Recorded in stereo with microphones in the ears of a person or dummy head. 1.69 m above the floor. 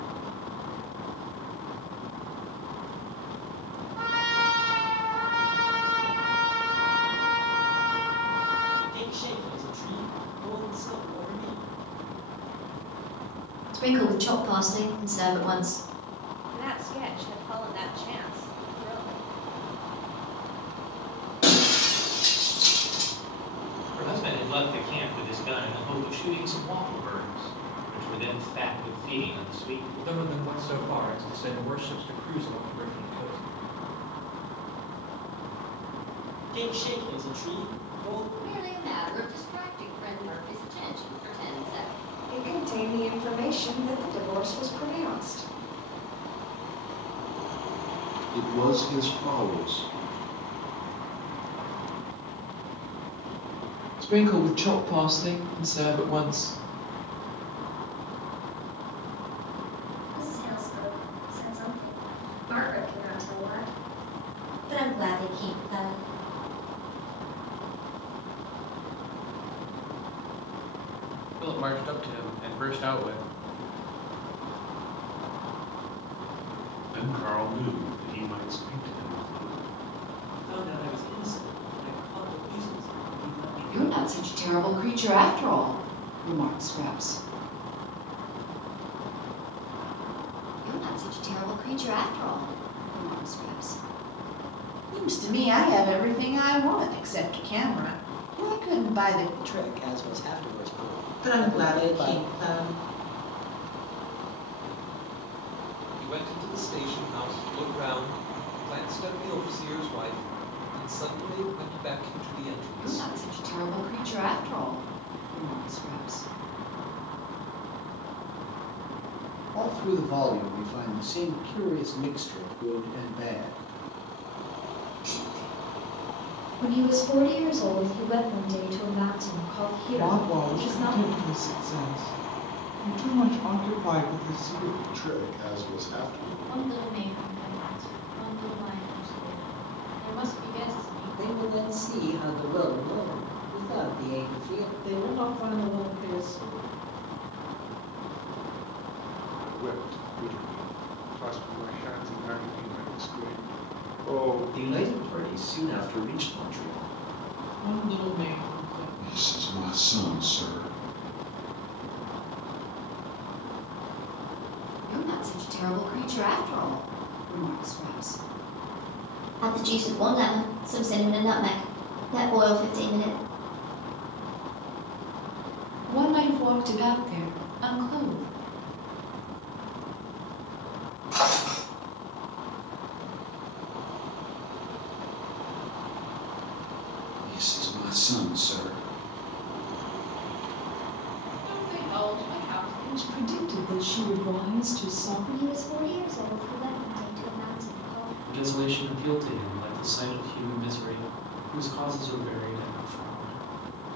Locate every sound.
4.0 s a trumpet: 70° right (ahead or behind), 0.7 m
8.9 s a man speaking: 20° right (ahead or behind), 0.6 m
13.7 s a woman speaking: 60° right (ahead or behind), 1.2 m
16.6 s a woman speaking: 5° right (ahead or behind), 0.7 m
21.4 s breaking glass: 45° left (ahead or behind), 1.1 m
24.0 s a man speaking: 10° right (ahead or behind), 1.9 m
30.1 s a man speaking: 40° right (ahead or behind), 0.6 m
36.5 s a man speaking: 35° right (ahead or behind), 0.8 m
38.4 s a woman speaking: 40° right (ahead or behind), 1.5 m
42.3 s a woman speaking: 15° left (ahead or behind), 1.1 m
48.3 s a man speaking: 85° right, 1.4 m
54.0 s a woman speaking: 35° right (ahead or behind), 1.2 m
60.1 s a woman speaking: 50° right (ahead or behind), 1.7 m
64.7 s a woman speaking: 35° right (ahead or behind), 2.0 m
71.4 s a man speaking: centre (ahead or behind), 0.6 m
76.9 s a man speaking: 10° right (ahead or behind), 1.8 m
80.3 s a man speaking: centre (ahead or behind), 1.4 m
83.7 s a woman speaking: 30° right (ahead or behind), 0.7 m
90.6 s a woman speaking: 75° left (ahead or behind), 1.0 m
94.9 s a woman speaking: 15° right (ahead or behind), 0.6 m
99.4 s a man speaking: 45° left (ahead or behind), 0.5 m
101.2 s a woman speaking: 70° left (ahead or behind), 1.3 m
106.0 s a man speaking: 15° right (ahead or behind), 1.2 m
112.8 s a woman speaking: centre (ahead or behind), 0.8 m
119.5 s a man speaking: 25° left (ahead or behind), 0.5 m
125.0 s a clunk: 65° right (ahead or behind), 1.9 m
126.6 s a woman speaking: 25° left (ahead or behind), 1.2 m
129.9 s a woman speaking: 20° left (ahead or behind), 0.6 m
134.8 s a man speaking: 65° right (ahead or behind), 1.4 m
136.5 s a woman speaking: centre (ahead or behind), 1.2 m
141.2 s a man speaking: 60° right (ahead or behind), 0.8 m
144.8 s a woman speaking: 25° right (ahead or behind), 1.8 m
149.4 s a man speaking: 5° left (ahead or behind), 0.6 m
154.5 s a man speaking: 35° right (ahead or behind), 1.9 m
157.6 s a woman speaking: 70° left (ahead or behind), 0.6 m
159.0 s a man speaking: 25° right (ahead or behind), 1.9 m
164.9 s a woman speaking: 60° left (ahead or behind), 0.8 m
169.4 s a woman speaking: 30° right (ahead or behind), 0.6 m
175.9 s a woman speaking: 45° right (ahead or behind), 0.7 m
181.1 s a drawer: 10° right (ahead or behind), 1.9 m
187.2 s a man speaking: 45° right (ahead or behind), 1.7 m
191.4 s a woman speaking: 30° right (ahead or behind), 1.2 m
192.8 s a woman speaking: 30° right (ahead or behind), 0.9 m
195.3 s a woman speaking: 60° right (ahead or behind), 0.8 m
198.3 s a man speaking: 65° right (ahead or behind), 1.2 m